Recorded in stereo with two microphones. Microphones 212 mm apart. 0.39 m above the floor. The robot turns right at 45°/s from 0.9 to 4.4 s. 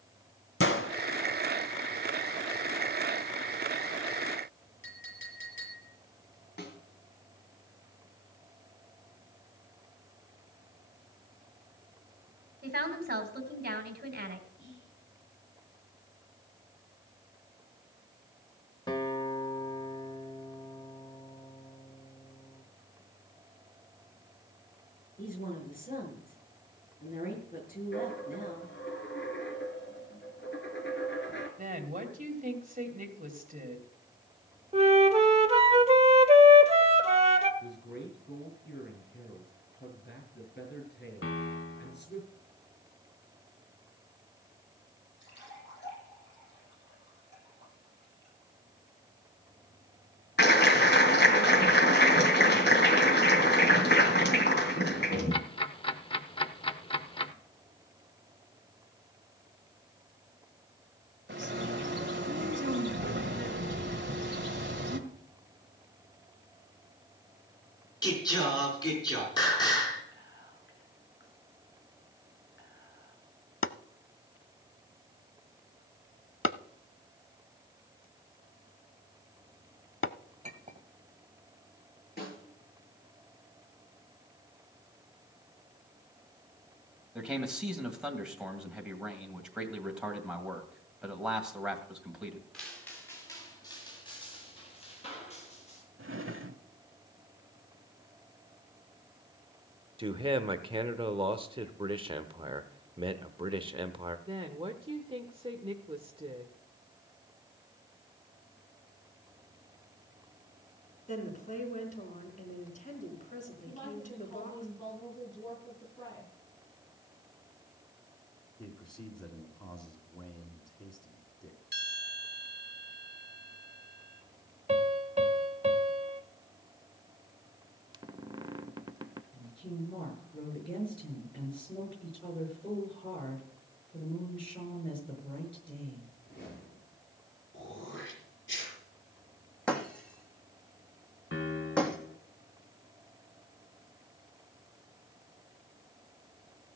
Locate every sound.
0.6 s a gunshot: 80° left, 1.7 m
4.8 s a clink: 60° left (ahead or behind), 7 m
6.6 s a snare drum: 55° left (ahead or behind), 2.0 m
12.6 s a woman speaking: 50° right (ahead or behind), 2.5 m
14.6 s whispering: 60° left (ahead or behind), 2.5 m
18.9 s a guitar: 20° left (ahead or behind), 0.8 m
25.2 s a woman speaking: 40° left (ahead or behind), 5.5 m
27.9 s a dropped coin: 60° left (ahead or behind), 2.5 m
31.6 s a woman speaking: 40° right (ahead or behind), 2.5 m
34.7 s a flute: 30° right (ahead or behind), 1.1 m
37.6 s a man speaking: 55° left (ahead or behind), 5 m
41.2 s a piano: 85° left, 0.8 m
45.2 s a splash: 55° left (ahead or behind), 8.5 m
50.4 s a clap: 55° left (ahead or behind), 3 m
55.3 s ticking: 25° left (ahead or behind), 0.6 m
61.3 s a bird: 55° right (ahead or behind), 1.7 m
68.0 s singing: 20° left (ahead or behind), 5 m
70.1 s whispering: 60° left (ahead or behind), 5.5 m
73.6 s chopping: 75° left (ahead or behind), 0.5 m
80.4 s a clink: 35° right (ahead or behind), 1.8 m
82.2 s a snare drum: 50° left (ahead or behind), 8.5 m
87.2 s a man speaking: 5° right (ahead or behind), 2 m
92.5 s footsteps: 5° left (ahead or behind), 3 m; by 95.8 s 30° left (ahead or behind), 6 m
96.0 s a drawer: 75° right (ahead or behind), 0.9 m
100.0 s a man speaking: 25° right (ahead or behind), 0.9 m
104.3 s a woman speaking: 25° right (ahead or behind), 0.9 m
111.1 s a woman speaking: 35° left (ahead or behind), 4 m
113.7 s a woman speaking: 20° left (ahead or behind), 9 m
118.6 s a man speaking: 20° left (ahead or behind), 3 m
121.7 s a bell: 50° right (ahead or behind), 2 m
124.7 s a piano: 30° right (ahead or behind), 1.1 m
127.9 s a squeak: 20° right (ahead or behind), 0.5 m
129.3 s a woman speaking: 25° left (ahead or behind), 7 m
136.2 s a whoosh: 50° left (ahead or behind), 9 m
137.5 s throat clearing: 60° left (ahead or behind), 6.5 m
139.7 s breaking glass: 5° left (ahead or behind), 2 m
141.3 s a piano: 70° left (ahead or behind), 1.0 m